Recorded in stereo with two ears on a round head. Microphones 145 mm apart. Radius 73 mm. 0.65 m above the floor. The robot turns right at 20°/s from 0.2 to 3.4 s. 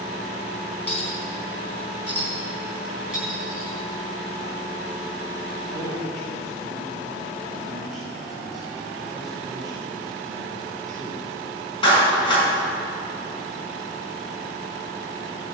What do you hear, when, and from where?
0.9 s a clink: 10° left (ahead or behind), 4 m; by 3.8 s 40° right (ahead or behind), 4 m
5.7 s a man speaking: centre (ahead or behind), 3 m
11.8 s a clap: 30° left (ahead or behind), 4.5 m